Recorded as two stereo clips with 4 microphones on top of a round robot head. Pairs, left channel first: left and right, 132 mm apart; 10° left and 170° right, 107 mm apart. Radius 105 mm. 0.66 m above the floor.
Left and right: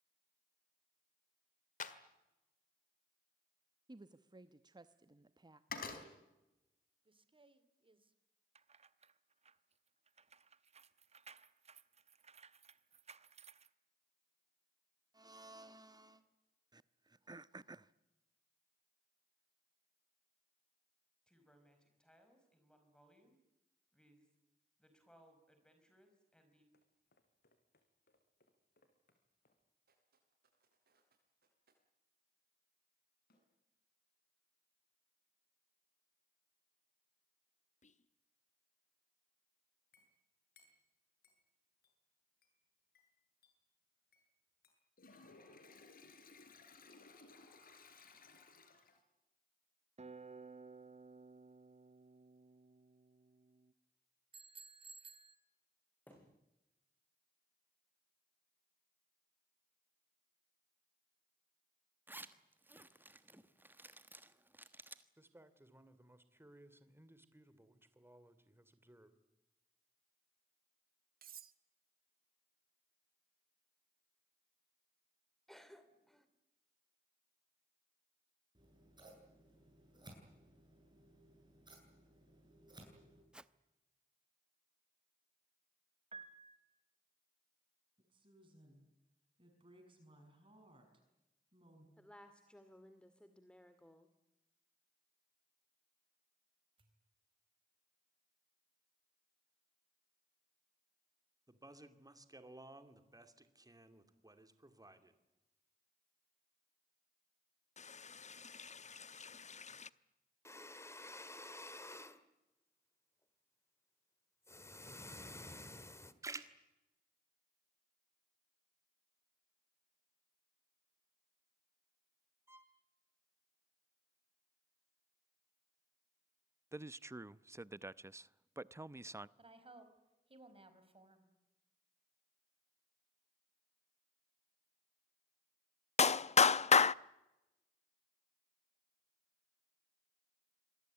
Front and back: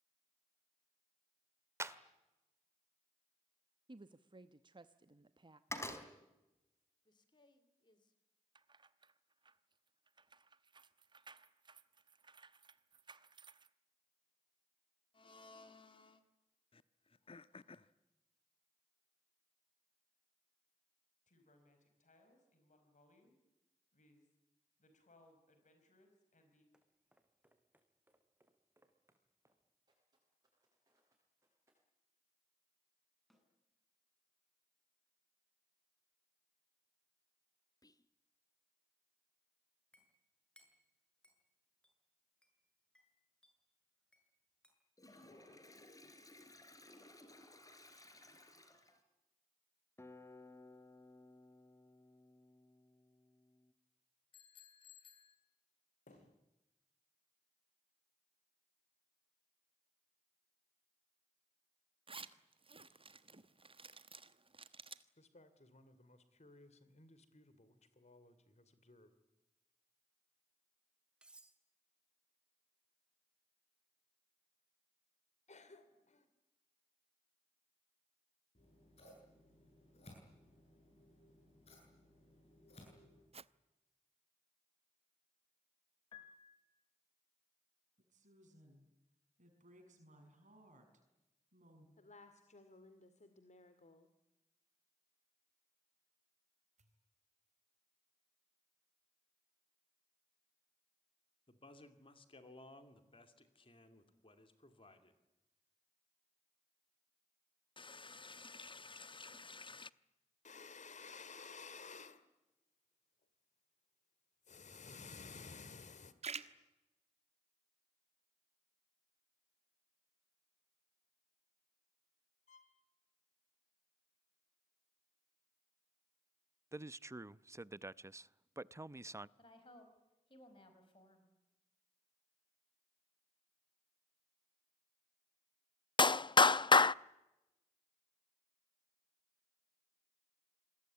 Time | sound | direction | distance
1.8 | a clap | 125° left | 1.7 m
3.9 | a woman speaking | 140° right | 0.9 m
5.7 | a door slam | 80° left | 4 m
7.0 | a man speaking | 40° right | 3 m
8.6 | keys jangling | 125° right | 0.9 m
15.1 | a blender | 30° right | 2 m
16.7 | throat clearing | 30° right | 0.7 m
21.3 | a woman speaking | 5° left | 5 m
26.7 | footsteps | 110° left | 3.5 m
29.9 | footsteps | 105° right | 8 m
33.3 | a snare drum | 100° left | 8 m
37.8 | whispering | 65° left | 1.3 m
39.9 | a clink | 95° left | 7.5 m
45.0 | a toilet flushing | 70° left | 4 m
50.0 | a guitar | 55° right | 1.2 m
54.3 | a bicycle bell | 40° right | 3.5 m
56.1 | a thud | 10° left | 8 m
62.1 | a zipper | 165° right | 1.4 m
65.2 | a man speaking | 15° right | 2.5 m
71.2 | cutlery clinking | 85° right | 1.6 m
75.5 | a cough | straight ahead | 3.5 m
78.5 | scissors | 30° right | 9 m
83.3 | a whoosh | 175° right | 0.7 m
86.1 | a piano | 45° right | 1.7 m
88.0 | a woman speaking | 150° right | 6 m
92.0 | a woman speaking | 5° left | 2 m
96.8 | a pop | 145° right | 4.5 m
101.5 | a man speaking | 30° right | 2.5 m
107.8 | a running tap | 55° left | 0.8 m
110.5 | breathing | 20° left | 1.7 m
116.2 | a splash | 155° right | 1.4 m
122.5 | a violin | 15° right | 2 m
126.7 | a man speaking | 135° right | 0.6 m
129.4 | a woman speaking | 40° right | 4.5 m
136.0 | a clap | 55° left | 0.6 m